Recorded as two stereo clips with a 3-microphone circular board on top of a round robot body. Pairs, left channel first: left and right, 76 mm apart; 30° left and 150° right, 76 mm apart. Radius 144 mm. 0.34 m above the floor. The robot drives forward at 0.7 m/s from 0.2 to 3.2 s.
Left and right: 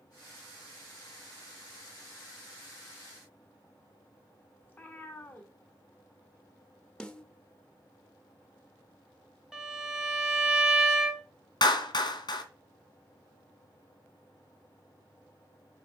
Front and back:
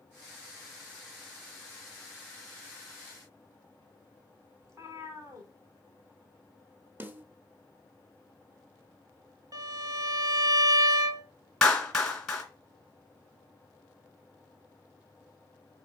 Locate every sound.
4.6 s a cat meowing: 160° left, 1.7 m
7.0 s a snare drum: 165° left, 1.2 m
9.5 s a violin: 170° right, 1.6 m
11.6 s a clap: 110° left, 2.0 m